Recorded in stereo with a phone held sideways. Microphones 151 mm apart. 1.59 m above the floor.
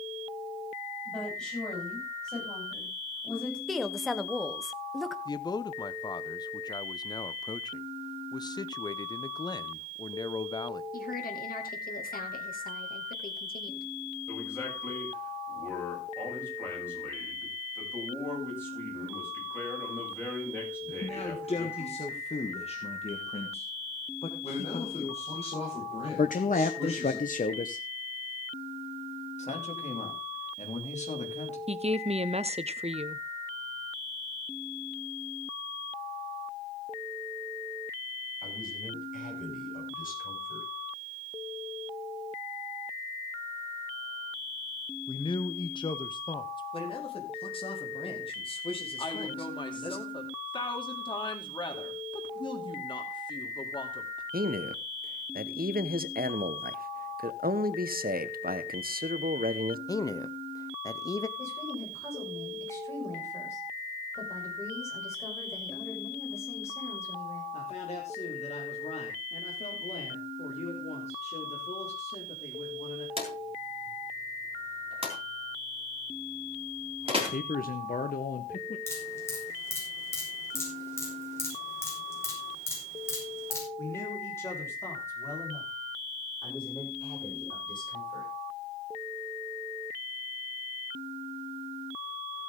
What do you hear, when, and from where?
1.1 s a woman speaking: 10° left (ahead or behind), 9 m
3.7 s a woman speaking: centre (ahead or behind), 1.1 m
5.2 s a man speaking: 25° left (ahead or behind), 0.7 m
10.9 s a woman speaking: 70° left (ahead or behind), 2.5 m
14.3 s a man speaking: 15° left (ahead or behind), 8.5 m
20.9 s a man speaking: 45° left (ahead or behind), 1.6 m
24.4 s a man speaking: 45° left (ahead or behind), 9 m
26.2 s a man speaking: 60° left (ahead or behind), 0.8 m
29.4 s a man speaking: 50° left (ahead or behind), 3 m
31.7 s a woman speaking: 45° right (ahead or behind), 0.6 m
38.4 s a man speaking: 65° left (ahead or behind), 7 m
45.1 s a man speaking: 30° left (ahead or behind), 0.8 m
46.7 s a man speaking: 40° left (ahead or behind), 3.5 m
49.0 s a woman speaking: 30° left (ahead or behind), 2.5 m
54.3 s a man speaking: 75° right (ahead or behind), 0.8 m
59.9 s a man speaking: 25° left (ahead or behind), 0.7 m
61.4 s a woman speaking: 20° left (ahead or behind), 6 m
67.5 s a man speaking: 50° left (ahead or behind), 3 m
73.2 s a drawer: 35° right (ahead or behind), 3.5 m
77.2 s a man speaking: 70° left (ahead or behind), 1.0 m
78.9 s dripping: 15° left (ahead or behind), 5.5 m
83.8 s a man speaking: 15° left (ahead or behind), 4.5 m
86.4 s a man speaking: 30° left (ahead or behind), 7.5 m